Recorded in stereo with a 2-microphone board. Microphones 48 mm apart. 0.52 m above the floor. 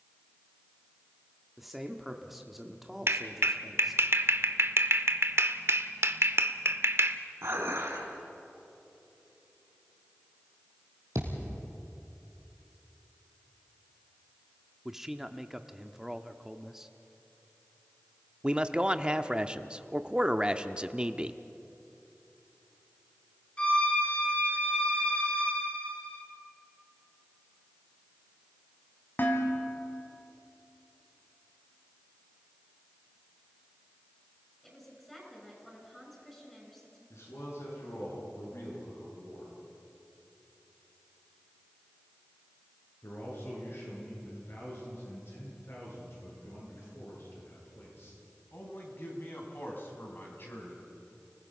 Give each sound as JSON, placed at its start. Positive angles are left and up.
{"t": 1.6, "sound": "a man speaking", "side_deg": -5, "distance_m": 1.2}
{"t": 3.1, "sound": "a clap", "side_deg": -60, "distance_m": 0.9}
{"t": 7.4, "sound": "dishes clattering", "side_deg": -65, "distance_m": 3.5}
{"t": 11.2, "sound": "a thud", "side_deg": -75, "distance_m": 3.0}
{"t": 14.8, "sound": "a man speaking", "side_deg": -5, "distance_m": 0.8}
{"t": 18.4, "sound": "a man speaking", "side_deg": -20, "distance_m": 0.7}
{"t": 23.6, "sound": "a violin", "side_deg": 25, "distance_m": 2.5}
{"t": 29.2, "sound": "dishes clattering", "side_deg": 40, "distance_m": 2.5}
{"t": 34.6, "sound": "a woman speaking", "side_deg": 5, "distance_m": 6.5}
{"t": 37.1, "sound": "a man speaking", "side_deg": 70, "distance_m": 7.5}
{"t": 43.0, "sound": "a man speaking", "side_deg": 55, "distance_m": 8.5}
{"t": 48.5, "sound": "a man speaking", "side_deg": 45, "distance_m": 4.0}